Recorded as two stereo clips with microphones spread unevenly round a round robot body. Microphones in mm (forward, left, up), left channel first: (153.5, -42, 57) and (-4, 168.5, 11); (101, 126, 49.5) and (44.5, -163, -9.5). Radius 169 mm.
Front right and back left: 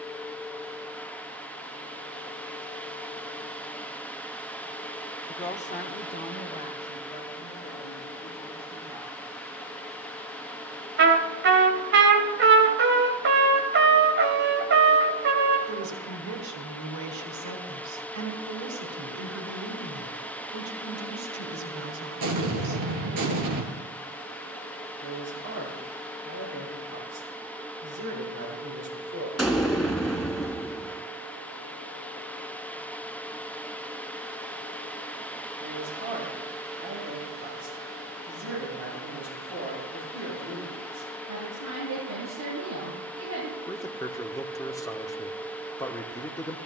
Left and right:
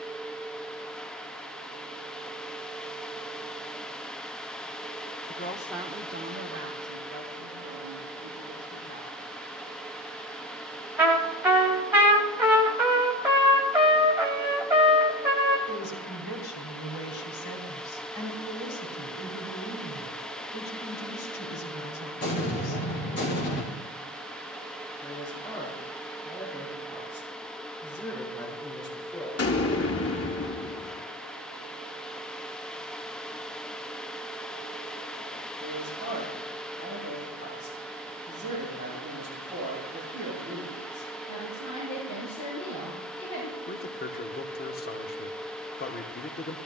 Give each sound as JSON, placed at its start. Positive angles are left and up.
{"t": 5.3, "sound": "a woman speaking", "azimuth_deg": 30, "distance_m": 0.9}
{"t": 11.0, "sound": "a trumpet", "azimuth_deg": 175, "distance_m": 1.0}
{"t": 15.7, "sound": "a woman speaking", "azimuth_deg": 120, "distance_m": 3.5}
{"t": 22.2, "sound": "an explosion", "azimuth_deg": 140, "distance_m": 3.0}
{"t": 25.0, "sound": "a man speaking", "azimuth_deg": 165, "distance_m": 5.5}
{"t": 29.4, "sound": "an explosion", "azimuth_deg": 35, "distance_m": 1.8}
{"t": 35.6, "sound": "a man speaking", "azimuth_deg": -170, "distance_m": 7.5}
{"t": 41.3, "sound": "a woman speaking", "azimuth_deg": 155, "distance_m": 6.5}
{"t": 43.7, "sound": "a man speaking", "azimuth_deg": 30, "distance_m": 0.9}